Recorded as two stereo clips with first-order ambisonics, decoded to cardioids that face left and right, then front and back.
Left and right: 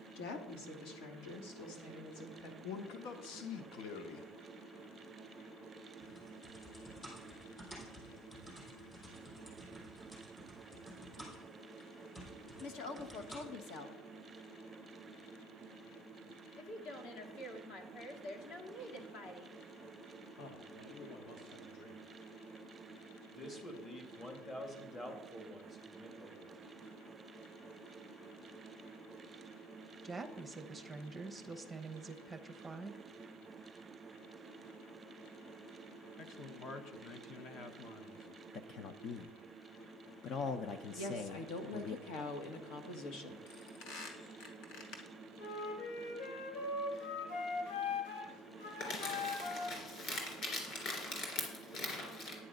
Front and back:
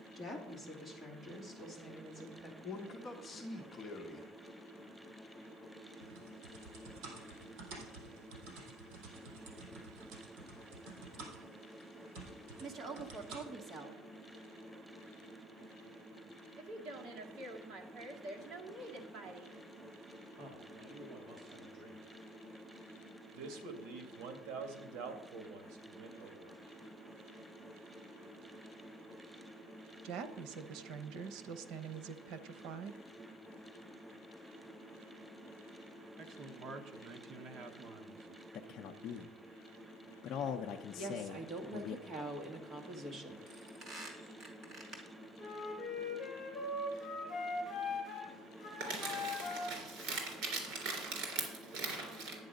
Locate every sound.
0.1 s a woman speaking: 90° left, 2.5 m
2.6 s a man speaking: 65° left, 1.1 m
6.0 s typing on a keyboard: 170° left, 4 m
12.6 s a woman speaking: 115° left, 1.4 m
16.6 s a woman speaking: 130° left, 2 m
20.4 s a man speaking: 120° left, 1.5 m
23.4 s a man speaking: 155° left, 2.0 m
30.0 s a woman speaking: 175° right, 0.9 m
36.2 s a man speaking: 130° left, 1.0 m
38.5 s a man speaking: 45° left, 0.5 m
41.0 s a woman speaking: 110° left, 1.7 m
43.5 s a squeak: 115° left, 2.5 m
45.4 s a flute: 70° left, 3 m
48.8 s crumpling: 140° left, 3.5 m